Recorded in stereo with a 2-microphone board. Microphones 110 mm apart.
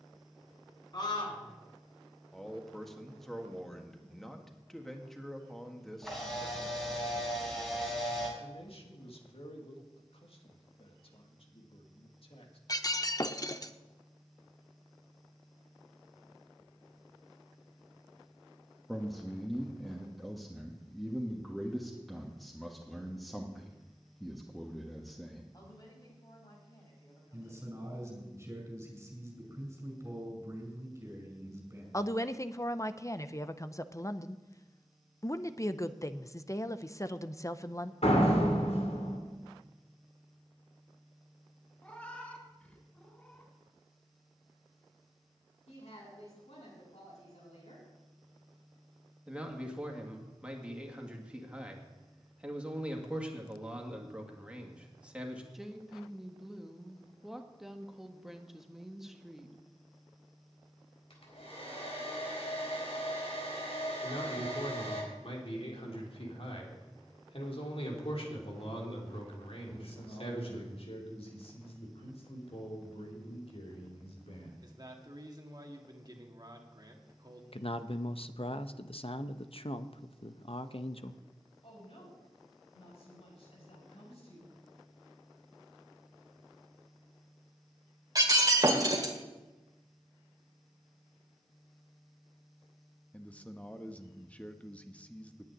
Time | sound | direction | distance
0.9 | a scream | 40° left (ahead or behind) | 4 m
2.3 | a man speaking | 5° left (ahead or behind) | 1.6 m
6.0 | a camera shutter | 5° left (ahead or behind) | 5.5 m
8.4 | a man speaking | 60° left (ahead or behind) | 2 m
12.7 | breaking glass | 35° left (ahead or behind) | 0.7 m
18.9 | a man speaking | centre (ahead or behind) | 1.3 m
25.5 | a woman speaking | 35° left (ahead or behind) | 5.5 m
27.3 | a man speaking | 25° right (ahead or behind) | 5 m
31.9 | a woman speaking | 30° left (ahead or behind) | 0.5 m
38.0 | a door slam | 75° left (ahead or behind) | 2.5 m
41.8 | a cat meowing | 10° left (ahead or behind) | 2.5 m
45.7 | a woman speaking | 80° left | 6.5 m
49.3 | a man speaking | 10° right (ahead or behind) | 2.0 m
55.5 | a woman speaking | 5° right (ahead or behind) | 1.3 m
61.1 | a hair dryer | 65° left (ahead or behind) | 4 m
64.0 | a man speaking | 60° left (ahead or behind) | 3 m
69.7 | a man speaking | 65° left (ahead or behind) | 4 m
74.6 | a man speaking | 40° right (ahead or behind) | 2.0 m
77.5 | a man speaking | 60° left (ahead or behind) | 0.7 m
81.6 | a woman speaking | 60° left (ahead or behind) | 6.5 m
88.2 | breaking glass | 35° right (ahead or behind) | 1.9 m
93.1 | a man speaking | 15° left (ahead or behind) | 0.9 m